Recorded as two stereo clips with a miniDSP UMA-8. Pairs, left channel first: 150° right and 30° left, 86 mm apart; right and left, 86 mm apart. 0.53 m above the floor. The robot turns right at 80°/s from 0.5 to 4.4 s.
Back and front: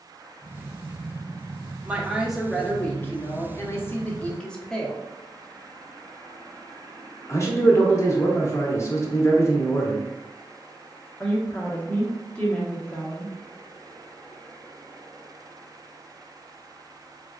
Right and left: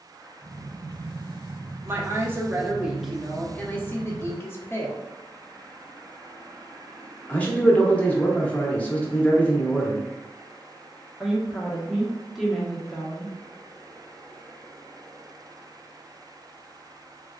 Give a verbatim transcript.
My eyes are rather weak, you know, and I see the ink is pale. I should do a double day's work on Friday so as to leave everything in order. Are you proud of me? demanded Dolly.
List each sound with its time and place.
1.9 s a woman speaking: 80° left, 0.8 m; by 5.0 s 80° right, 0.8 m
7.3 s a man speaking: 150° right, 1.0 m
11.2 s a woman speaking: 170° left, 1.0 m